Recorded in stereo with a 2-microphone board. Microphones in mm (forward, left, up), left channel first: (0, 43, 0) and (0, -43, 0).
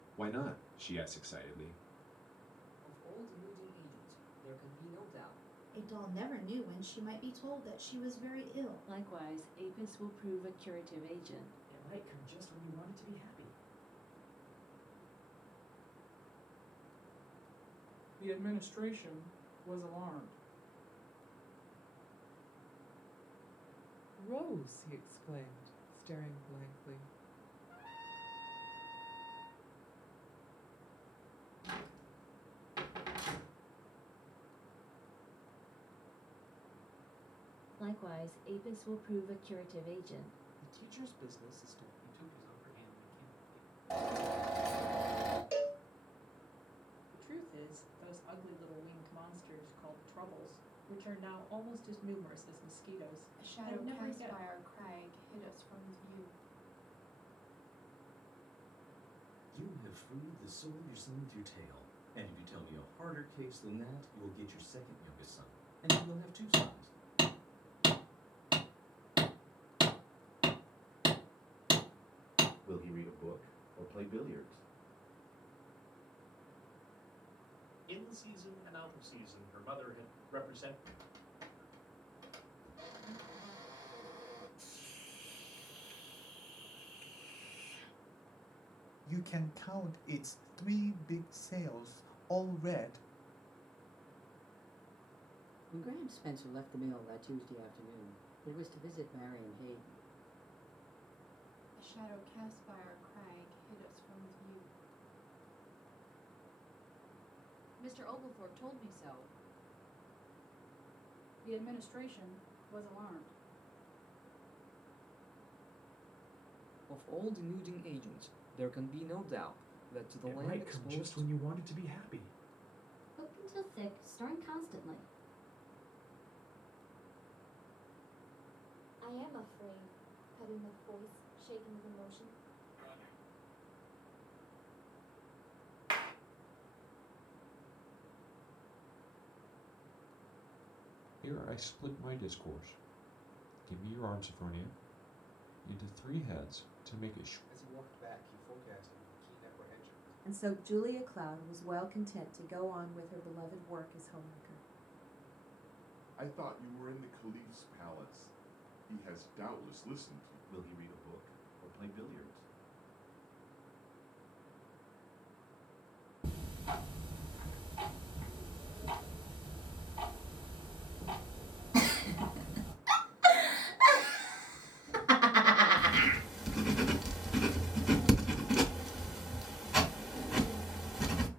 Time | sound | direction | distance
0.2 | a man speaking | 5° left (ahead or behind) | 1.0 m
2.8 | a man speaking | 35° right (ahead or behind) | 2 m
5.7 | a woman speaking | 40° right (ahead or behind) | 1.5 m
8.9 | a woman speaking | 10° right (ahead or behind) | 0.8 m
11.7 | a man speaking | 45° right (ahead or behind) | 3 m
18.2 | a woman speaking | 30° right (ahead or behind) | 1.4 m
24.2 | a woman speaking | 20° left (ahead or behind) | 0.6 m
27.7 | a trumpet | 25° right (ahead or behind) | 2.5 m
31.6 | a cupboard door | 55° right (ahead or behind) | 1.1 m
37.8 | a woman speaking | 5° right (ahead or behind) | 0.6 m
40.6 | a man speaking | 50° right (ahead or behind) | 0.8 m
42.0 | a man speaking | 35° right (ahead or behind) | 3 m
43.9 | a drill | centre (ahead or behind) | 1.3 m
45.5 | a cowbell | 25° right (ahead or behind) | 0.8 m
47.1 | a woman speaking | 70° right (ahead or behind) | 1.4 m
53.4 | a woman speaking | 25° right (ahead or behind) | 2 m
59.5 | a man speaking | 40° right (ahead or behind) | 1.3 m
65.9 | hammering | 70° right (ahead or behind) | 1.2 m
72.6 | a man speaking | 20° right (ahead or behind) | 1.1 m
77.9 | a man speaking | 55° right (ahead or behind) | 2.5 m
80.8 | a squeak | 45° right (ahead or behind) | 1.2 m
84.6 | a hiss | centre (ahead or behind) | 1.1 m
89.1 | a man speaking | 40° left (ahead or behind) | 0.6 m
95.7 | a man speaking | 60° right (ahead or behind) | 1.2 m
101.8 | a woman speaking | 15° right (ahead or behind) | 2.5 m
107.8 | a woman speaking | 5° right (ahead or behind) | 0.6 m
111.4 | a woman speaking | 30° right (ahead or behind) | 3 m
116.9 | a man speaking | 15° right (ahead or behind) | 0.5 m
120.2 | a man speaking | 25° right (ahead or behind) | 0.9 m
123.2 | a woman speaking | 20° right (ahead or behind) | 3 m
129.0 | a woman speaking | 80° right | 1.6 m
132.8 | a man speaking | 30° right (ahead or behind) | 2.5 m
135.9 | a clap | 65° right (ahead or behind) | 1.0 m
141.2 | a man speaking | 50° left (ahead or behind) | 0.7 m
147.5 | a man speaking | 65° right (ahead or behind) | 2 m
150.2 | a woman speaking | 30° right (ahead or behind) | 0.6 m
156.2 | a man speaking | 35° right (ahead or behind) | 0.9 m
160.5 | a man speaking | 35° right (ahead or behind) | 1.2 m
166.2 | ticking | 80° right | 1.7 m
171.7 | a giggle | 45° right (ahead or behind) | 1.9 m
175.8 | writing | 5° right (ahead or behind) | 0.8 m